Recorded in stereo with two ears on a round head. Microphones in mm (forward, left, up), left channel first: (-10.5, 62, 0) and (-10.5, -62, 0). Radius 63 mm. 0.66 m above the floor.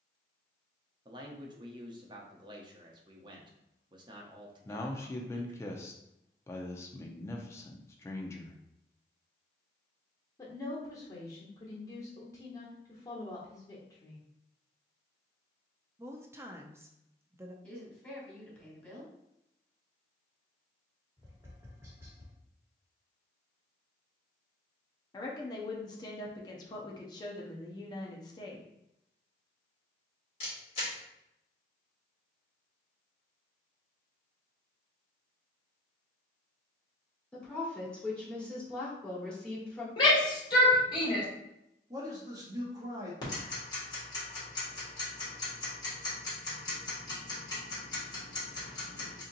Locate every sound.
1.1 s a man speaking: 35° right (ahead or behind), 0.8 m
4.7 s a man speaking: 20° left (ahead or behind), 0.6 m
10.4 s a woman speaking: 20° left (ahead or behind), 1.3 m
16.0 s a woman speaking: 20° right (ahead or behind), 0.5 m
17.6 s a woman speaking: 10° left (ahead or behind), 2 m
21.2 s tapping: 20° right (ahead or behind), 1.2 m
25.1 s a woman speaking: 30° left (ahead or behind), 0.7 m
30.4 s a camera shutter: 45° left (ahead or behind), 2 m
37.3 s a woman speaking: 5° left (ahead or behind), 1.5 m
40.0 s a shout: 35° left (ahead or behind), 2 m
41.9 s a man speaking: 25° right (ahead or behind), 1.2 m
43.2 s ticking: 30° left (ahead or behind), 1.8 m